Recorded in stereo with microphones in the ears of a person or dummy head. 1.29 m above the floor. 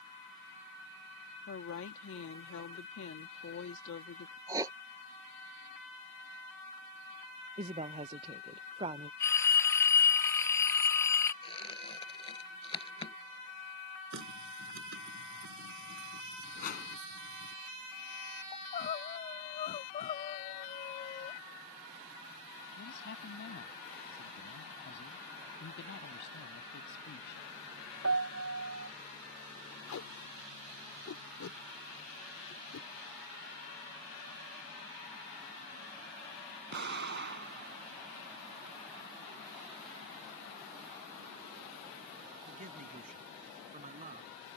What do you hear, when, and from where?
1.5 s a woman speaking: 70° left (ahead or behind)
4.5 s writing: 20° right (ahead or behind)
7.6 s a woman speaking: 30° right (ahead or behind)
9.2 s a phone ringing: 20° left (ahead or behind)
11.4 s a squeak: 30° left (ahead or behind)
14.1 s a running tap: 70° right (ahead or behind)
16.6 s a whoosh: 50° left (ahead or behind)
18.5 s crying: 40° left (ahead or behind)
22.8 s a man speaking: 60° left (ahead or behind)
28.0 s a piano: 70° right (ahead or behind)
29.9 s tape being pulled: 85° left
36.7 s an explosion: 60° right (ahead or behind)
42.5 s a man speaking: 40° right (ahead or behind)